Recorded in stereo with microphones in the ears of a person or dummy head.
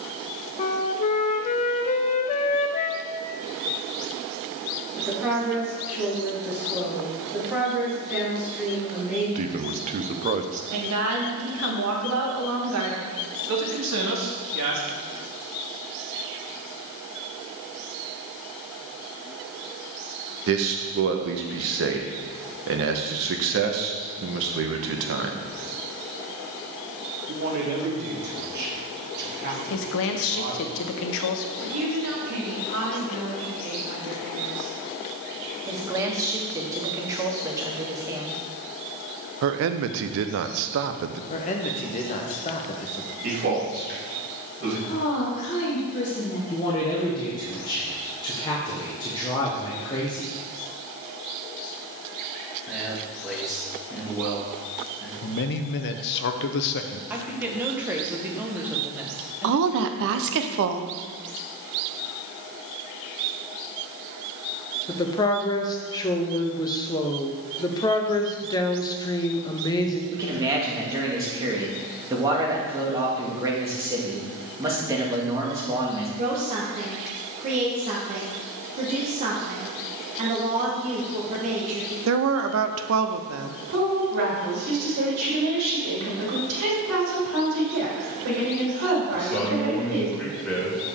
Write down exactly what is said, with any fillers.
The progress children disclosed. The progress downstream amazed. Deacon was too surprised. And God, he come walk about along garden. Does it concern us? He asked. This will at least be safe. And as to success, we must leave it to time. We wanted everything to happen. His glance shifted to the controls. You do not pay high ability pay under hands. His glance shifted to the control switch under his hand. Her enmity did not stop at the... Her enmity did not stop at the... Defaults. Oh, kind person. You wanted everything to to captivate, to drive my crazy. And place, and well. And for many minutes after the second, I could get no trace of the owners of the nest. Oh, that basketful. But the progress showward was slow. The progress downstream amazing. We can imagine that during this period, the water that flowed off through the Great Mississippi must have been of enormous volume. Grow something, create something, produce something, and the law of youth will pervade you. There were about twelve of them. Paul Raffles used to say that she made a sheep income of ten thousand pounds a year by getting in her part of the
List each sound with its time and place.
0.6 s a flute: 35° left (ahead or behind), 0.6 m
5.0 s a woman speaking: 10° right (ahead or behind), 3.5 m
9.3 s a man speaking: 40° right (ahead or behind), 0.6 m
10.7 s a woman speaking: 85° right, 1.9 m
13.5 s a man speaking: 70° right (ahead or behind), 1.9 m
20.5 s a man speaking: 60° right (ahead or behind), 0.9 m
27.3 s a man speaking: 55° right (ahead or behind), 1.7 m
29.7 s a woman speaking: 65° left (ahead or behind), 0.8 m
31.6 s a woman speaking: 85° right, 3 m
35.7 s a woman speaking: 20° right (ahead or behind), 1.3 m
39.4 s a man speaking: 65° right (ahead or behind), 0.6 m
41.3 s a man speaking: 40° left (ahead or behind), 1.0 m
43.2 s a man speaking: 55° right (ahead or behind), 3 m
44.9 s a woman speaking: 45° left (ahead or behind), 3.5 m
46.5 s a man speaking: 25° left (ahead or behind), 1.2 m
52.7 s a man speaking: 5° right (ahead or behind), 2 m
55.2 s a man speaking: 60° left (ahead or behind), 0.7 m
57.1 s a woman speaking: 10° right (ahead or behind), 1.2 m
59.4 s a woman speaking: 65° right (ahead or behind), 0.7 m
64.9 s a woman speaking: 20° left (ahead or behind), 0.9 m
70.1 s a man speaking: 20° right (ahead or behind), 1.9 m
76.2 s a woman speaking: 40° right (ahead or behind), 1.3 m
82.1 s a woman speaking: 75° right (ahead or behind), 0.7 m
83.7 s a woman speaking: 90° right, 3.5 m
89.1 s a man speaking: 5° left (ahead or behind), 1.7 m